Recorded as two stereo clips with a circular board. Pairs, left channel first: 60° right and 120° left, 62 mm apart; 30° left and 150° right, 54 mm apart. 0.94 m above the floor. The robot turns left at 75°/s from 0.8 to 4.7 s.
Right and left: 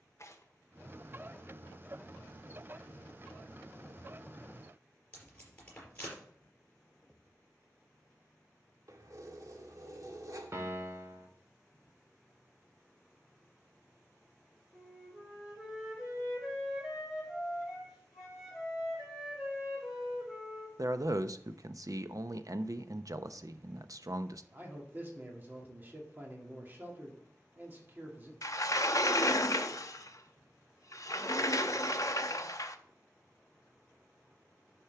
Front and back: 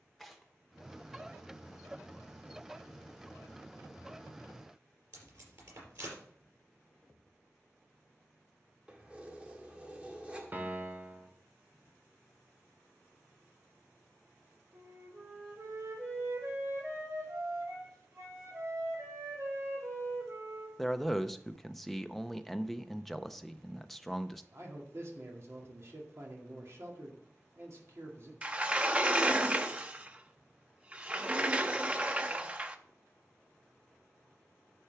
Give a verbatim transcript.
There are those who can see only envy and jealousy in that strong dis- I hope this may result in the ship finding a more sheltered and secure position.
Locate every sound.
0.2 s tearing paper: 55° right, 1.0 m
5.1 s tape being pulled: 130° right, 4.5 m
8.9 s keys jangling: 140° left, 1.4 m
10.5 s a piano: 160° left, 1.1 m
14.7 s a flute: 150° right, 4 m
20.8 s a man speaking: 115° left, 0.6 m
24.5 s a man speaking: 175° left, 2 m
28.4 s a sliding door: 85° right, 0.6 m